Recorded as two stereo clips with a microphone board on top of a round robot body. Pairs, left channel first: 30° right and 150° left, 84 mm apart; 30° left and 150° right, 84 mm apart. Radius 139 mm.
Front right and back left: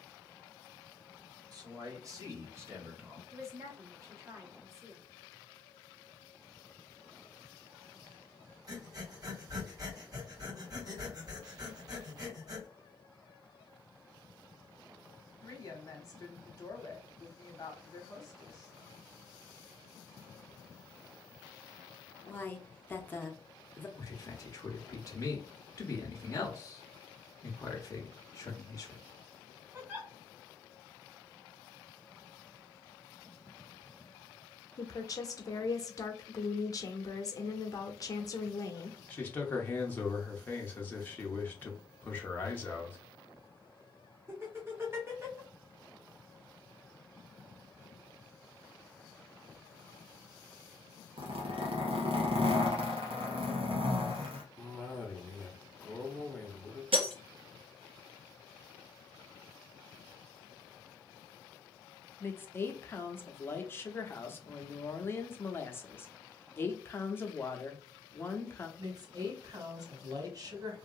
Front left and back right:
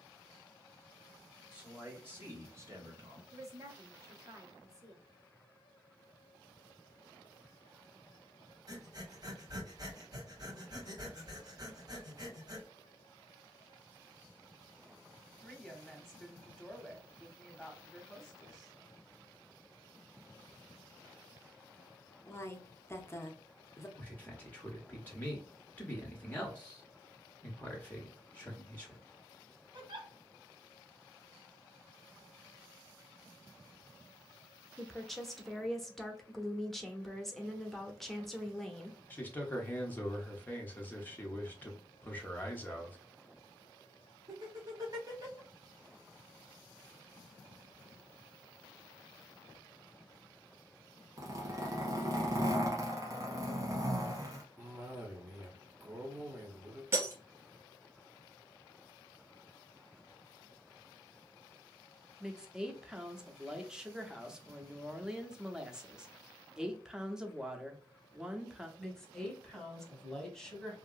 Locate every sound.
1.5 s a man speaking: 140° left, 2 m; by 3.2 s 140° right, 1.7 m
3.3 s a woman speaking: straight behind, 1.6 m
8.7 s breathing: straight behind, 1.9 m
15.4 s a woman speaking: 45° right, 1.5 m
22.3 s a woman speaking: 10° left, 0.8 m
24.0 s a man speaking: 20° right, 1.0 m
29.7 s a giggle: 155° right, 2.0 m
34.8 s a woman speaking: 55° right, 1.0 m
39.1 s a man speaking: straight ahead, 0.9 m
44.3 s laughter: 160° right, 1.6 m
51.2 s a zipper: 160° left, 0.6 m
54.6 s a cough: 100° right, 1.1 m
56.9 s breaking glass: 150° left, 1.9 m
62.2 s a woman speaking: 75° right, 0.9 m
68.8 s a woman speaking: 115° left, 1.5 m